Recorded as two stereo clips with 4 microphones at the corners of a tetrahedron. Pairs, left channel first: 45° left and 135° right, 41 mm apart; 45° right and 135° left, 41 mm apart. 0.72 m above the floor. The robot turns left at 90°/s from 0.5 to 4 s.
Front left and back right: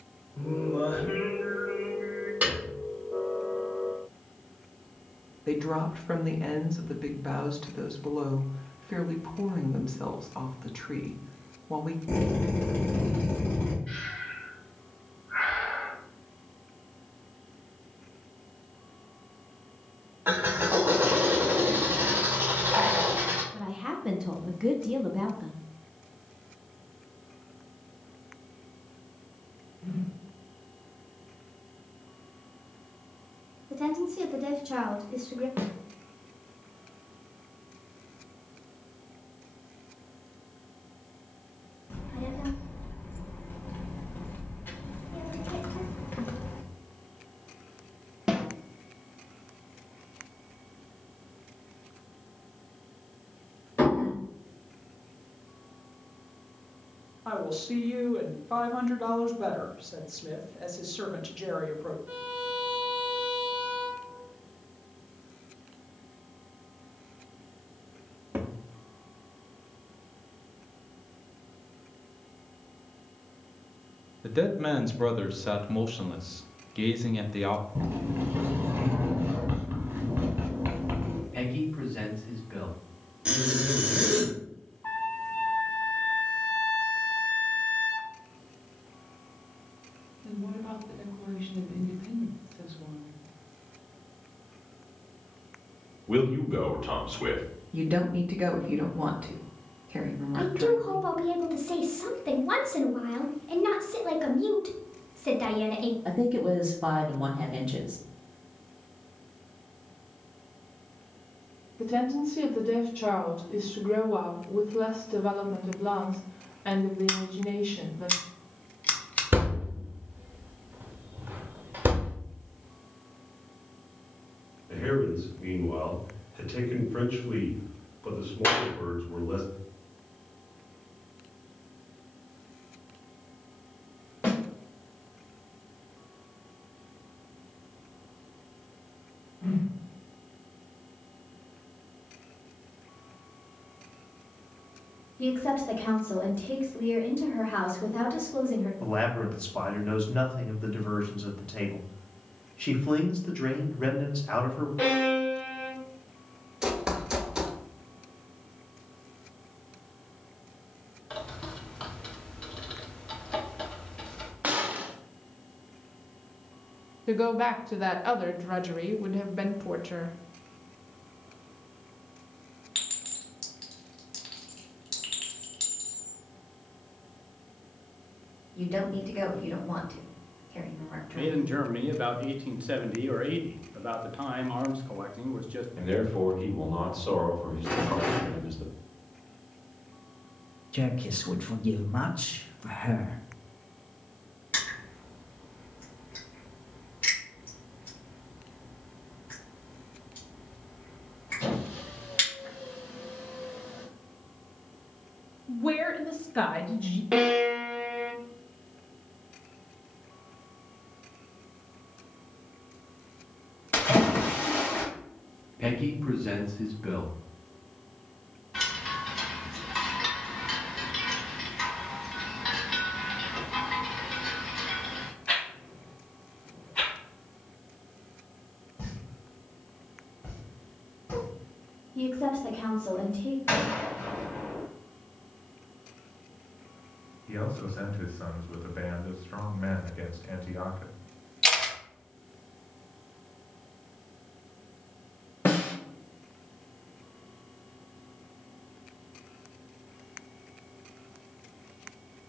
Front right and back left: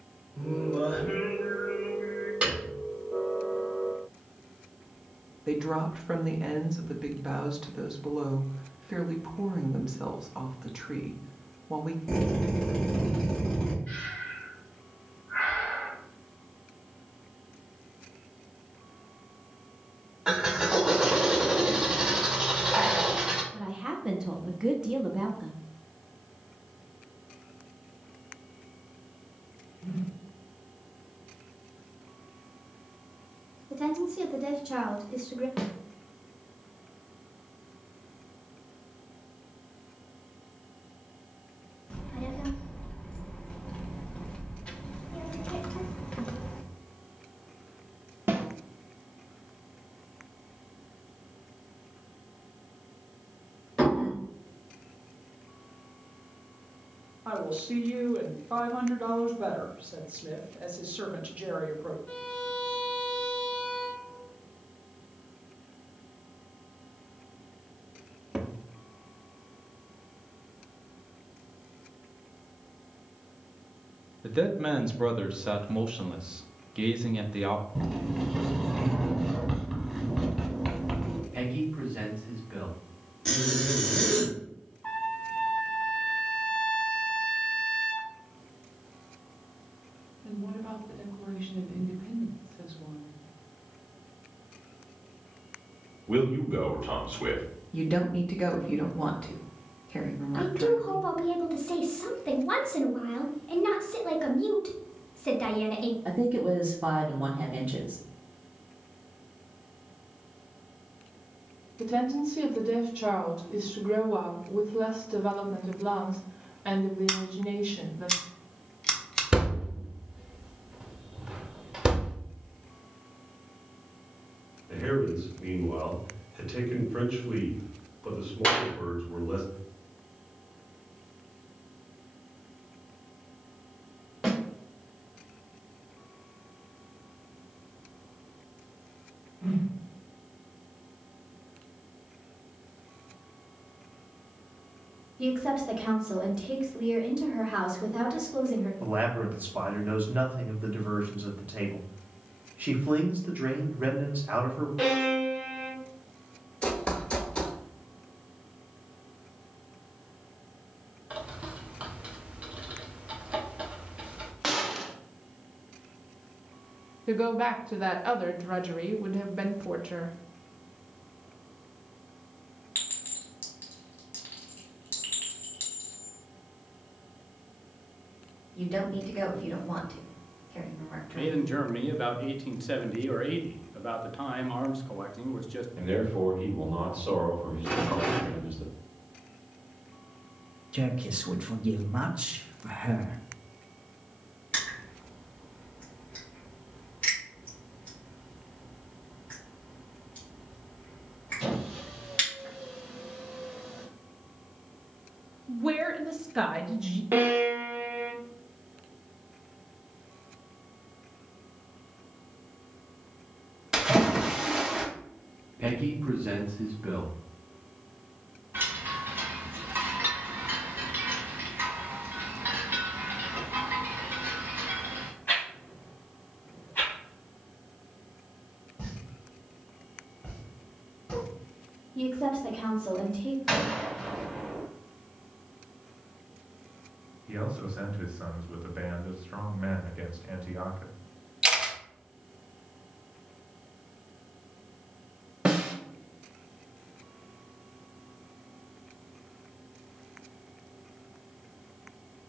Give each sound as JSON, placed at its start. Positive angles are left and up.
{"t": 0.3, "sound": "singing", "azimuth_deg": 45, "distance_m": 1.5}
{"t": 2.4, "sound": "a piano", "azimuth_deg": -170, "distance_m": 2.0}
{"t": 5.5, "sound": "a woman speaking", "azimuth_deg": 80, "distance_m": 0.7}
{"t": 12.1, "sound": "a drill", "azimuth_deg": 25, "distance_m": 1.9}
{"t": 13.9, "sound": "breathing", "azimuth_deg": -10, "distance_m": 1.4}
{"t": 20.3, "sound": "a drill", "azimuth_deg": -155, "distance_m": 0.9}
{"t": 23.5, "sound": "a woman speaking", "azimuth_deg": 175, "distance_m": 0.6}
{"t": 29.8, "sound": "a whoosh", "azimuth_deg": -5, "distance_m": 1.8}
{"t": 33.7, "sound": "a woman speaking", "azimuth_deg": 180, "distance_m": 0.7}
{"t": 35.6, "sound": "a snare drum", "azimuth_deg": -125, "distance_m": 0.6}
{"t": 41.9, "sound": "a child speaking", "azimuth_deg": 15, "distance_m": 0.6}
{"t": 48.3, "sound": "a snare drum", "azimuth_deg": 155, "distance_m": 0.5}
{"t": 53.8, "sound": "dishes clattering", "azimuth_deg": 30, "distance_m": 2.0}
{"t": 57.2, "sound": "a woman speaking", "azimuth_deg": 140, "distance_m": 0.9}
{"t": 62.1, "sound": "a violin", "azimuth_deg": -100, "distance_m": 0.5}
{"t": 68.3, "sound": "a cupboard door", "azimuth_deg": -150, "distance_m": 0.5}
{"t": 74.2, "sound": "a man speaking", "azimuth_deg": 135, "distance_m": 0.5}
{"t": 77.8, "sound": "a sliding door", "azimuth_deg": -135, "distance_m": 1.0}
{"t": 81.3, "sound": "a man speaking", "azimuth_deg": 90, "distance_m": 1.6}
{"t": 83.2, "sound": "a zipper", "azimuth_deg": -100, "distance_m": 1.0}
{"t": 84.8, "sound": "a trumpet", "azimuth_deg": 10, "distance_m": 0.6}
{"t": 90.2, "sound": "a woman speaking", "azimuth_deg": 65, "distance_m": 1.5}
{"t": 96.1, "sound": "a man speaking", "azimuth_deg": 155, "distance_m": 0.8}
{"t": 97.7, "sound": "a woman speaking", "azimuth_deg": -100, "distance_m": 0.6}
{"t": 100.3, "sound": "a woman speaking", "azimuth_deg": -10, "distance_m": 0.9}
{"t": 106.0, "sound": "a woman speaking", "azimuth_deg": 155, "distance_m": 0.7}
{"t": 111.8, "sound": "a woman speaking", "azimuth_deg": 55, "distance_m": 1.3}
{"t": 117.1, "sound": "scissors", "azimuth_deg": 20, "distance_m": 0.7}
{"t": 119.3, "sound": "a thud", "azimuth_deg": -155, "distance_m": 0.7}
{"t": 124.7, "sound": "a man speaking", "azimuth_deg": 60, "distance_m": 1.9}
{"t": 128.4, "sound": "a clap", "azimuth_deg": 15, "distance_m": 2.0}
{"t": 134.2, "sound": "a snare drum", "azimuth_deg": 35, "distance_m": 2.0}
{"t": 139.4, "sound": "a whoosh", "azimuth_deg": 50, "distance_m": 1.9}
{"t": 145.2, "sound": "a woman speaking", "azimuth_deg": 65, "distance_m": 1.4}
{"t": 148.8, "sound": "a man speaking", "azimuth_deg": 105, "distance_m": 1.0}
{"t": 154.8, "sound": "a violin", "azimuth_deg": 50, "distance_m": 2.0}
{"t": 156.6, "sound": "running footsteps", "azimuth_deg": -75, "distance_m": 0.7}
{"t": 161.1, "sound": "a bird", "azimuth_deg": 100, "distance_m": 0.8}
{"t": 164.4, "sound": "a gunshot", "azimuth_deg": -145, "distance_m": 0.6}
{"t": 167.1, "sound": "a woman speaking", "azimuth_deg": 140, "distance_m": 0.5}
{"t": 172.8, "sound": "a clink", "azimuth_deg": -30, "distance_m": 1.2}
{"t": 178.6, "sound": "a woman speaking", "azimuth_deg": 20, "distance_m": 2.0}
{"t": 181.2, "sound": "a man speaking", "azimuth_deg": -125, "distance_m": 0.5}
{"t": 185.8, "sound": "a man speaking", "azimuth_deg": 135, "distance_m": 1.2}
{"t": 187.6, "sound": "a rattle", "azimuth_deg": 5, "distance_m": 1.5}
{"t": 190.7, "sound": "a man speaking", "azimuth_deg": 90, "distance_m": 0.6}
{"t": 194.5, "sound": "crushing", "azimuth_deg": 10, "distance_m": 2.0}
{"t": 201.4, "sound": "a squeak", "azimuth_deg": 45, "distance_m": 2.0}
{"t": 205.5, "sound": "a woman speaking", "azimuth_deg": 70, "distance_m": 0.6}
{"t": 207.1, "sound": "a violin", "azimuth_deg": 155, "distance_m": 0.5}
{"t": 213.7, "sound": "a splash", "azimuth_deg": 60, "distance_m": 0.8}
{"t": 215.6, "sound": "a man speaking", "azimuth_deg": 120, "distance_m": 0.7}
{"t": 218.5, "sound": "a chime", "azimuth_deg": 125, "distance_m": 1.3}
{"t": 225.3, "sound": "a whoosh", "azimuth_deg": -10, "distance_m": 2.0}
{"t": 228.8, "sound": "a pop", "azimuth_deg": 15, "distance_m": 1.8}
{"t": 231.9, "sound": "a woman speaking", "azimuth_deg": 10, "distance_m": 1.3}
{"t": 233.5, "sound": "a gunshot", "azimuth_deg": 40, "distance_m": 2.0}
{"t": 237.3, "sound": "a man speaking", "azimuth_deg": 80, "distance_m": 0.9}
{"t": 241.4, "sound": "a camera shutter", "azimuth_deg": 100, "distance_m": 0.6}
{"t": 245.4, "sound": "a snare drum", "azimuth_deg": 65, "distance_m": 1.1}